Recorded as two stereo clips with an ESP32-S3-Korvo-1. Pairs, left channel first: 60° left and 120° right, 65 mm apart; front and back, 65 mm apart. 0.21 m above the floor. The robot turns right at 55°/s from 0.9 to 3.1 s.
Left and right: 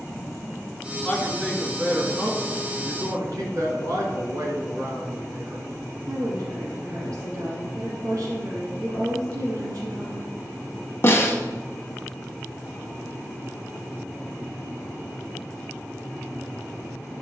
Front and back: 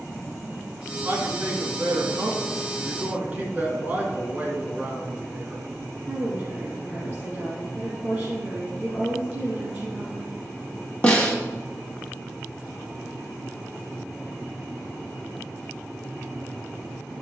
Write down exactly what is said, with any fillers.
I can think of better comfort. You're going to keep that rifle waving around in the air. I wouldn't hurt it forever, said I. And of course you heard. You always do, don't you, Mom?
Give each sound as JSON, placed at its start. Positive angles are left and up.
{"t": 1.0, "sound": "a man speaking", "azimuth_deg": 125, "distance_m": 2.5}
{"t": 6.1, "sound": "a woman speaking", "azimuth_deg": -110, "distance_m": 3.0}
{"t": 11.0, "sound": "a snare drum", "azimuth_deg": 60, "distance_m": 1.4}